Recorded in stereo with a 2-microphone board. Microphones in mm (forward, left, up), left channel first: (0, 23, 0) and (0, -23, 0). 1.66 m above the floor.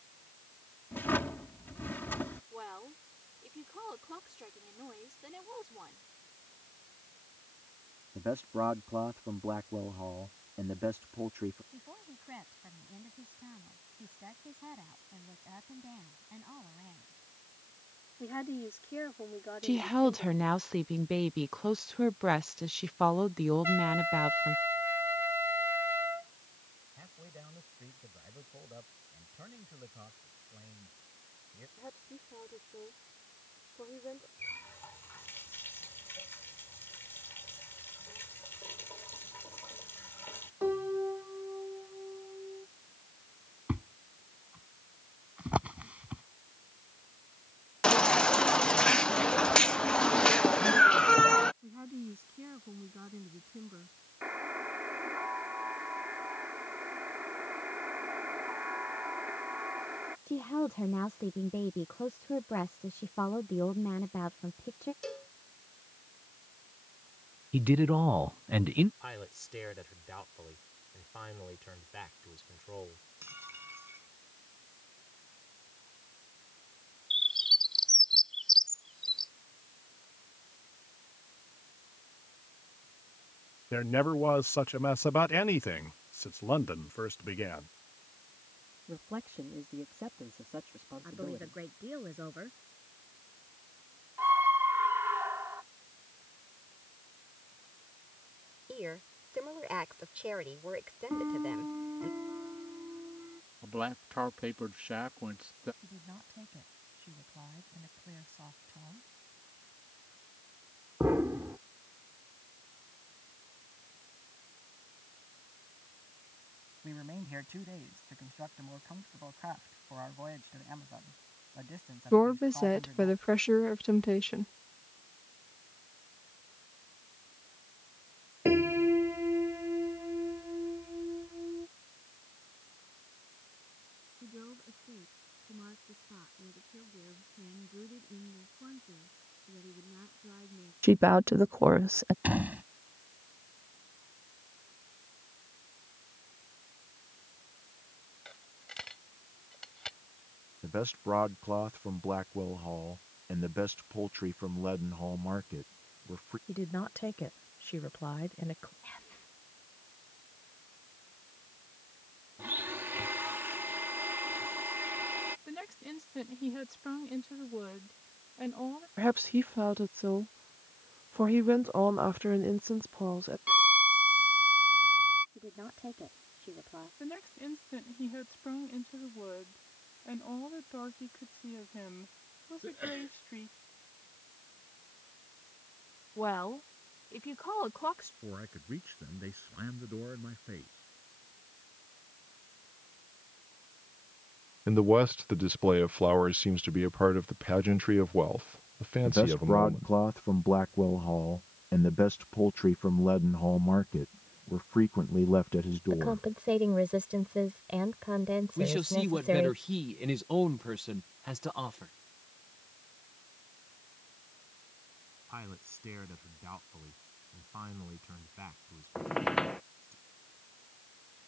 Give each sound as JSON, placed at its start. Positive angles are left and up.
{"t": 0.9, "sound": "a drawer", "side_deg": 55}
{"t": 2.5, "sound": "a woman speaking", "side_deg": -10}
{"t": 8.2, "sound": "a man speaking", "side_deg": -80}
{"t": 11.7, "sound": "a woman speaking", "side_deg": -40}
{"t": 18.2, "sound": "a woman speaking", "side_deg": 70}
{"t": 19.6, "sound": "a woman speaking", "side_deg": -10}
{"t": 23.6, "sound": "a trumpet", "side_deg": -65}
{"t": 27.0, "sound": "a man speaking", "side_deg": -75}
{"t": 31.8, "sound": "a woman speaking", "side_deg": 60}
{"t": 34.4, "sound": "a running tap", "side_deg": 60}
{"t": 40.6, "sound": "a piano", "side_deg": -50}
{"t": 43.7, "sound": "a thud", "side_deg": -30}
{"t": 47.8, "sound": "a baby crying", "side_deg": 20}
{"t": 51.6, "sound": "a woman speaking", "side_deg": -65}
{"t": 54.2, "sound": "a buzzer", "side_deg": -40}
{"t": 60.3, "sound": "a woman speaking", "side_deg": 85}
{"t": 65.0, "sound": "a cowbell", "side_deg": 15}
{"t": 67.5, "sound": "a man speaking", "side_deg": -45}
{"t": 69.0, "sound": "a man speaking", "side_deg": 5}
{"t": 73.2, "sound": "dishes clattering", "side_deg": -65}
{"t": 77.1, "sound": "a bird", "side_deg": 10}
{"t": 83.7, "sound": "a man speaking", "side_deg": 75}
{"t": 88.9, "sound": "a man speaking", "side_deg": -70}
{"t": 91.0, "sound": "a woman speaking", "side_deg": -60}
{"t": 94.2, "sound": "a scream", "side_deg": -65}
{"t": 98.7, "sound": "a woman speaking", "side_deg": -30}
{"t": 101.1, "sound": "a piano", "side_deg": -80}
{"t": 103.6, "sound": "a man speaking", "side_deg": -30}
{"t": 105.8, "sound": "a woman speaking", "side_deg": -60}
{"t": 111.0, "sound": "an explosion", "side_deg": -65}
{"t": 116.8, "sound": "a man speaking", "side_deg": -60}
{"t": 122.1, "sound": "a woman speaking", "side_deg": 10}
{"t": 128.4, "sound": "a piano", "side_deg": -80}
{"t": 134.2, "sound": "a woman speaking", "side_deg": -45}
{"t": 140.8, "sound": "a woman speaking", "side_deg": -75}
{"t": 142.2, "sound": "a door slam", "side_deg": -40}
{"t": 148.2, "sound": "a dropped coin", "side_deg": 15}
{"t": 150.6, "sound": "a man speaking", "side_deg": -55}
{"t": 156.5, "sound": "a woman speaking", "side_deg": 65}
{"t": 158.8, "sound": "whispering", "side_deg": 40}
{"t": 162.4, "sound": "a blender", "side_deg": -60}
{"t": 165.5, "sound": "a woman speaking", "side_deg": -5}
{"t": 169.0, "sound": "a woman speaking", "side_deg": -55}
{"t": 173.5, "sound": "a violin", "side_deg": -40}
{"t": 175.3, "sound": "a woman speaking", "side_deg": -40}
{"t": 177.0, "sound": "a woman speaking", "side_deg": 50}
{"t": 182.6, "sound": "a sneeze", "side_deg": -40}
{"t": 186.2, "sound": "a woman speaking", "side_deg": 70}
{"t": 188.2, "sound": "a man speaking", "side_deg": -80}
{"t": 194.7, "sound": "a man speaking", "side_deg": -35}
{"t": 199.1, "sound": "a man speaking", "side_deg": 65}
{"t": 205.9, "sound": "a woman speaking", "side_deg": -30}
{"t": 208.6, "sound": "a man speaking", "side_deg": -10}
{"t": 215.3, "sound": "a man speaking", "side_deg": -70}
{"t": 218.9, "sound": "a squeak", "side_deg": 10}